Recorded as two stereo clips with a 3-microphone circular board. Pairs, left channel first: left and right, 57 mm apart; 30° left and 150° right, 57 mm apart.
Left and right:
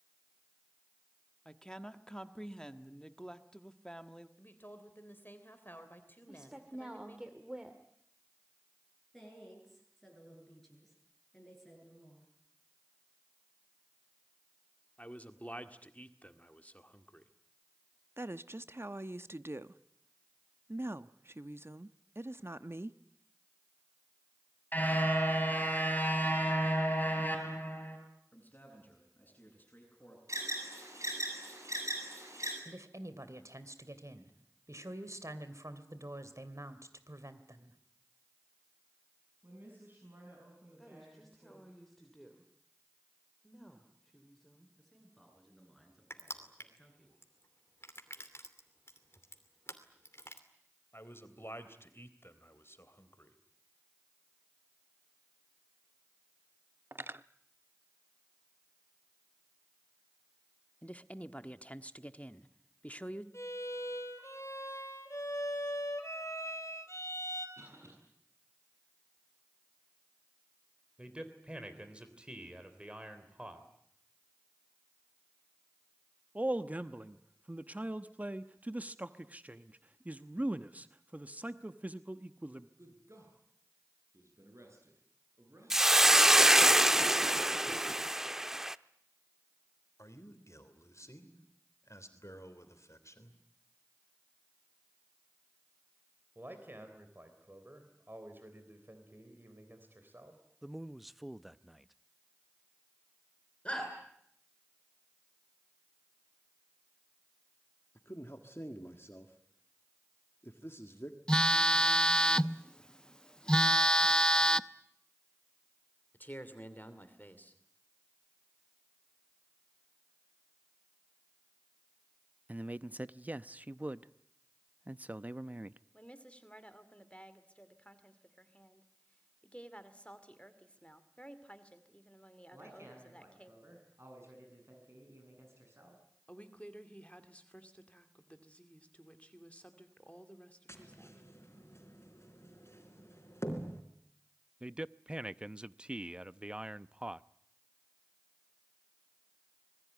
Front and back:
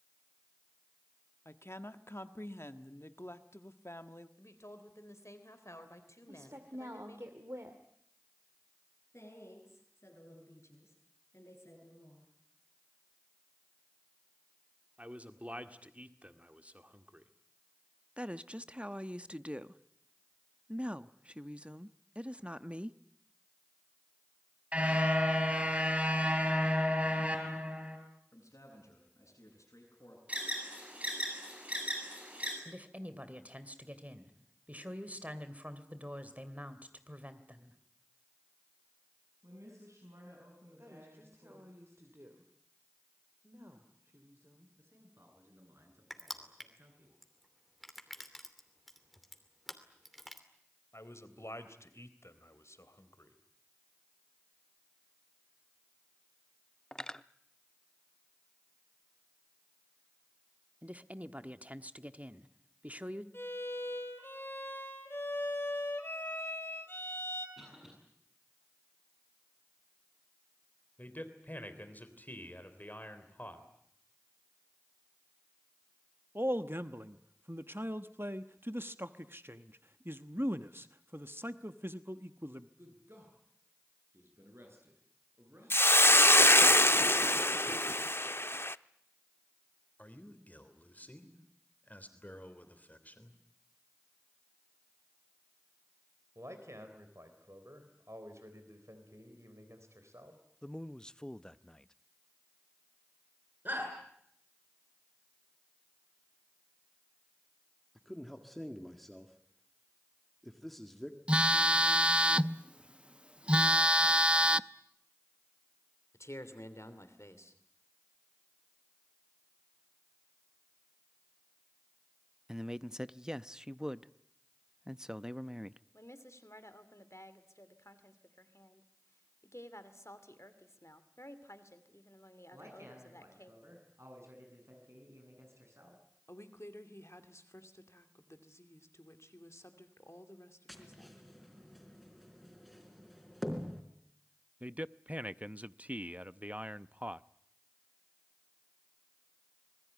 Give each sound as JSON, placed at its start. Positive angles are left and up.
{"t": 1.4, "sound": "a woman speaking", "azimuth_deg": 15, "distance_m": 1.4}
{"t": 4.4, "sound": "a woman speaking", "azimuth_deg": 40, "distance_m": 3.0}
{"t": 6.3, "sound": "a woman speaking", "azimuth_deg": -165, "distance_m": 2.0}
{"t": 9.1, "sound": "a woman speaking", "azimuth_deg": 5, "distance_m": 9.5}
{"t": 15.0, "sound": "a man speaking", "azimuth_deg": 150, "distance_m": 1.8}
{"t": 18.2, "sound": "a woman speaking", "azimuth_deg": -90, "distance_m": 0.9}
{"t": 24.7, "sound": "a car horn", "azimuth_deg": 145, "distance_m": 6.0}
{"t": 28.3, "sound": "a man speaking", "azimuth_deg": 35, "distance_m": 9.0}
{"t": 30.3, "sound": "an alarm", "azimuth_deg": -85, "distance_m": 8.0}
{"t": 32.6, "sound": "a woman speaking", "azimuth_deg": -90, "distance_m": 2.5}
{"t": 39.4, "sound": "a woman speaking", "azimuth_deg": -135, "distance_m": 6.0}
{"t": 40.8, "sound": "a woman speaking", "azimuth_deg": 175, "distance_m": 3.0}
{"t": 44.8, "sound": "a man speaking", "azimuth_deg": 180, "distance_m": 9.0}
{"t": 46.1, "sound": "crushing", "azimuth_deg": 120, "distance_m": 2.5}
{"t": 50.9, "sound": "a man speaking", "azimuth_deg": 50, "distance_m": 2.5}
{"t": 56.9, "sound": "cutlery clinking", "azimuth_deg": -45, "distance_m": 0.6}
{"t": 60.8, "sound": "a woman speaking", "azimuth_deg": 150, "distance_m": 1.2}
{"t": 63.3, "sound": "a violin", "azimuth_deg": 70, "distance_m": 3.0}
{"t": 67.6, "sound": "a cough", "azimuth_deg": -65, "distance_m": 8.0}
{"t": 71.0, "sound": "a man speaking", "azimuth_deg": -20, "distance_m": 3.5}
{"t": 76.3, "sound": "a man speaking", "azimuth_deg": -135, "distance_m": 0.9}
{"t": 82.8, "sound": "a man speaking", "azimuth_deg": -110, "distance_m": 9.0}
{"t": 85.7, "sound": "a hiss", "azimuth_deg": -10, "distance_m": 0.5}
{"t": 90.0, "sound": "a man speaking", "azimuth_deg": 85, "distance_m": 3.5}
{"t": 96.3, "sound": "a man speaking", "azimuth_deg": -135, "distance_m": 4.0}
{"t": 100.6, "sound": "a man speaking", "azimuth_deg": -15, "distance_m": 0.6}
{"t": 103.7, "sound": "a shout", "azimuth_deg": 165, "distance_m": 8.0}
{"t": 108.0, "sound": "a man speaking", "azimuth_deg": 120, "distance_m": 1.9}
{"t": 111.3, "sound": "a phone buzzing", "azimuth_deg": 160, "distance_m": 0.6}
{"t": 116.1, "sound": "a man speaking", "azimuth_deg": 40, "distance_m": 3.0}
{"t": 122.5, "sound": "a man speaking", "azimuth_deg": -85, "distance_m": 0.6}
{"t": 125.9, "sound": "a woman speaking", "azimuth_deg": 25, "distance_m": 2.5}
{"t": 132.5, "sound": "a man speaking", "azimuth_deg": -120, "distance_m": 8.5}
{"t": 136.3, "sound": "a woman speaking", "azimuth_deg": 30, "distance_m": 2.5}
{"t": 140.7, "sound": "tapping", "azimuth_deg": 120, "distance_m": 4.0}
{"t": 144.6, "sound": "a man speaking", "azimuth_deg": -130, "distance_m": 0.5}